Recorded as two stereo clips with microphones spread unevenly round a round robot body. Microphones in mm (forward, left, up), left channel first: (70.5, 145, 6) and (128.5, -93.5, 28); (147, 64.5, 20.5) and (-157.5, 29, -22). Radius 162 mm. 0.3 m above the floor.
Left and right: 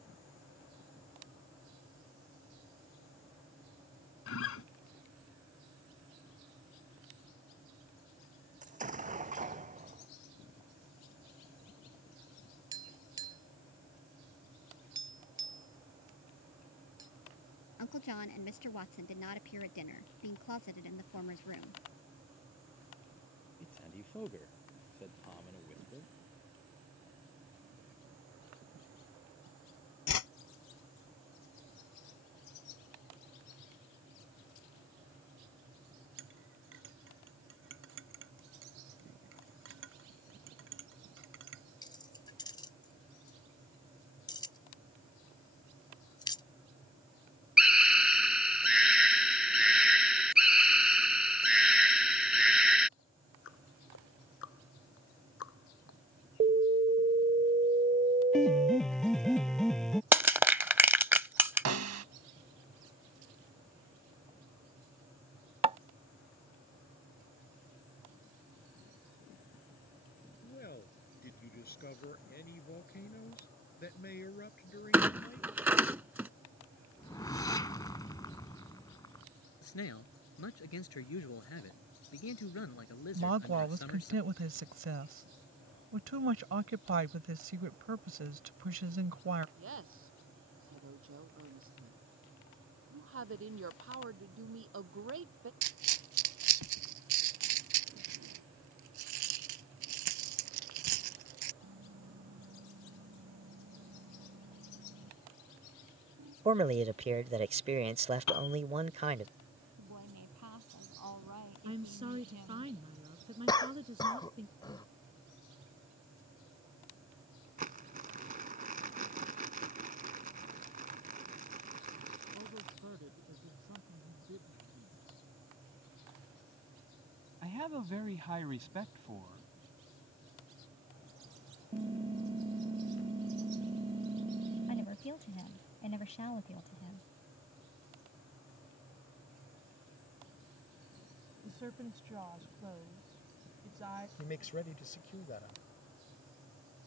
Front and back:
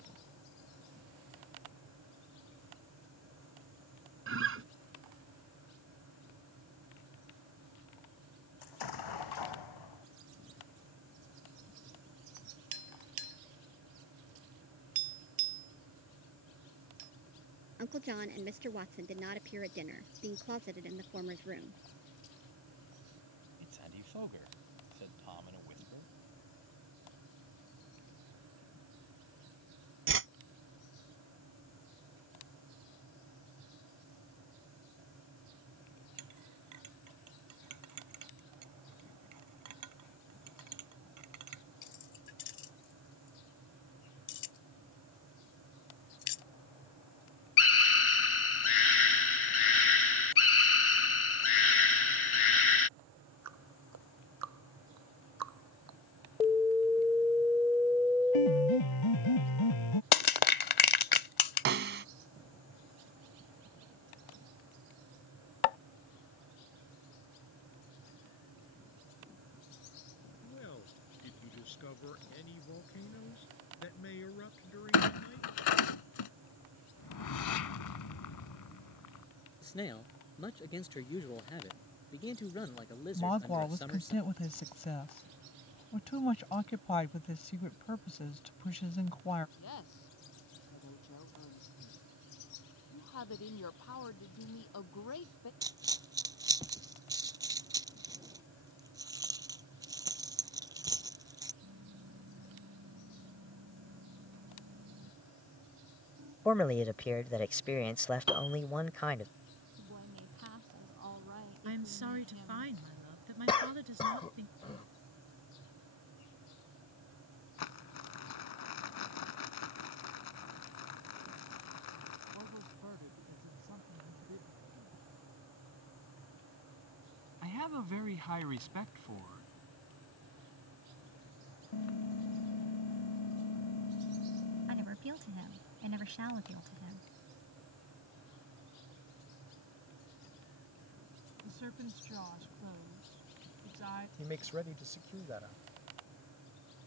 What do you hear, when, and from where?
4.3 s a guitar: 140° left
8.6 s an explosion: 15° right
12.7 s tapping: 155° right
17.8 s a woman speaking: 130° left
23.6 s a man speaking: 170° right
30.1 s a whoosh: 140° left
36.2 s a clink: 135° right
41.8 s keys jangling: 35° left
47.6 s a scream: 10° left
53.0 s ticking: 155° left
56.4 s an alarm: 90° right
58.3 s a piano: 15° left
60.1 s crushing: 10° left
61.6 s a snare drum: 120° right
65.6 s tapping: 5° right
70.4 s a man speaking: 55° left
74.9 s a clunk: 5° left
77.0 s a whoosh: 30° left
79.6 s a man speaking: 85° left
83.2 s a woman speaking: 70° right
89.6 s a woman speaking: 45° right
95.6 s a dropped coin: 90° right
101.6 s typing on a keyboard: 125° right
106.5 s a man speaking: 95° right
108.3 s a piano: 110° left
109.8 s a woman speaking: 120° right
111.7 s a woman speaking: 150° right
113.5 s a cough: 75° left
117.6 s crumpling: 20° right
122.3 s a man speaking: 130° right
127.4 s a man speaking: 145° right
131.7 s typing on a keyboard: 5° right
134.7 s a woman speaking: 165° left
141.4 s a woman speaking: 155° right
144.2 s a man speaking: 125° left